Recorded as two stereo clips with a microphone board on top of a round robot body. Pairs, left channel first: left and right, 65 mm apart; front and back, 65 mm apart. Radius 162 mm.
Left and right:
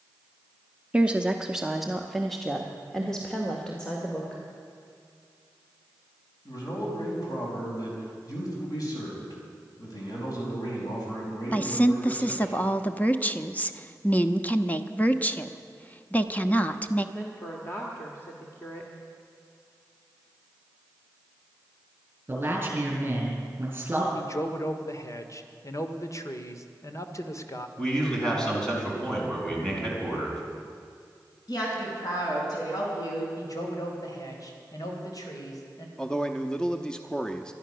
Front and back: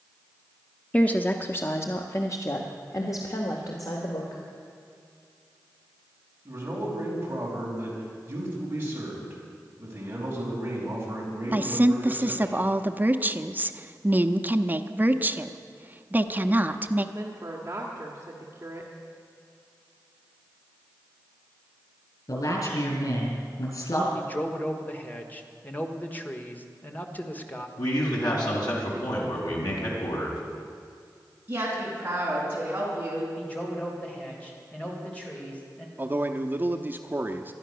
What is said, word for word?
Here's his exercise not finished yet, and his pen left inside the book. There was an old Greek proverb that youth will be served, with the annals of the ring offering great By synthesis of all the virtues, men can make virtue. They cannot make... Then for a doctor, said the curate. The Latchier men went sloppy. He drove it over the hedge and over the trees and up to the sky. We usually have some central point where we make headquarters. He had to be proud to tell you. He drove it over the hedge and over the trees. And... Although I knew little of these quarries,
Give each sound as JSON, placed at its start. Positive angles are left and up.
{"t": 0.9, "sound": "a woman speaking", "azimuth_deg": -40, "distance_m": 1.0}
{"t": 6.5, "sound": "a man speaking", "azimuth_deg": 120, "distance_m": 5.0}
{"t": 11.5, "sound": "a woman speaking", "azimuth_deg": 140, "distance_m": 1.0}
{"t": 17.1, "sound": "a woman speaking", "azimuth_deg": 135, "distance_m": 1.9}
{"t": 22.3, "sound": "a man speaking", "azimuth_deg": -30, "distance_m": 5.5}
{"t": 24.1, "sound": "a man speaking", "azimuth_deg": 60, "distance_m": 1.5}
{"t": 27.8, "sound": "a man speaking", "azimuth_deg": 10, "distance_m": 4.5}
{"t": 31.5, "sound": "a woman speaking", "azimuth_deg": 115, "distance_m": 5.0}
{"t": 33.4, "sound": "a man speaking", "azimuth_deg": 70, "distance_m": 3.5}
{"t": 36.0, "sound": "a man speaking", "azimuth_deg": 160, "distance_m": 0.9}